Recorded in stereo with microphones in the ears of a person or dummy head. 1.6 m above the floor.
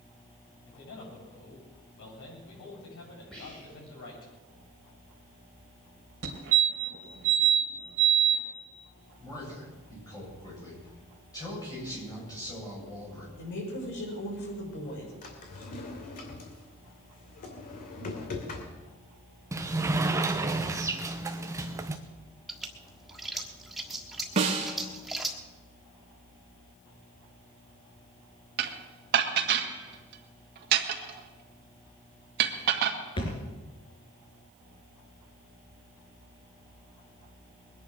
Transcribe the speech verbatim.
If they don't have a vote, well then, we hold the cabinet not to defend the right. Martha, he called quickly, tell Casey not to sell out Waldron. They made provision only for the boy.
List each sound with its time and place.
0.7 s a man speaking: 70° left (ahead or behind), 8.5 m
3.3 s whispering: centre (ahead or behind), 6 m
6.2 s a fire alarm: 70° right (ahead or behind), 3 m
9.2 s a man speaking: 15° left (ahead or behind), 8 m
13.4 s a woman speaking: 60° left (ahead or behind), 6.5 m
15.2 s a drawer: 45° left (ahead or behind), 2.5 m
19.5 s a sliding door: 20° right (ahead or behind), 1.0 m
22.5 s a splash: centre (ahead or behind), 1.5 m
24.4 s a snare drum: 40° right (ahead or behind), 2 m
28.6 s dishes clattering: 60° right (ahead or behind), 1.7 m
33.2 s a thud: 20° left (ahead or behind), 3.5 m